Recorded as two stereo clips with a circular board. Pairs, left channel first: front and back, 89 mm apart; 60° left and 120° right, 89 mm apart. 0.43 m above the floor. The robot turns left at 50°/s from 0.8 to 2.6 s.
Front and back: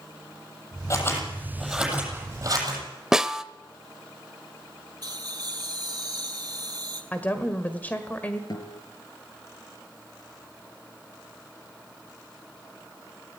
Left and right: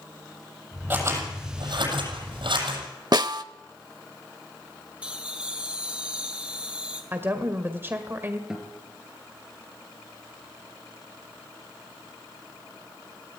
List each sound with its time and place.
0.9 s scissors: 50° right, 7.5 m; by 2.8 s 135° right, 7.5 m
3.1 s a snare drum: 95° right, 0.7 m
5.0 s laughter: 165° left, 2 m
7.1 s a woman speaking: 65° right, 1.6 m
8.5 s a guitar: 40° right, 4 m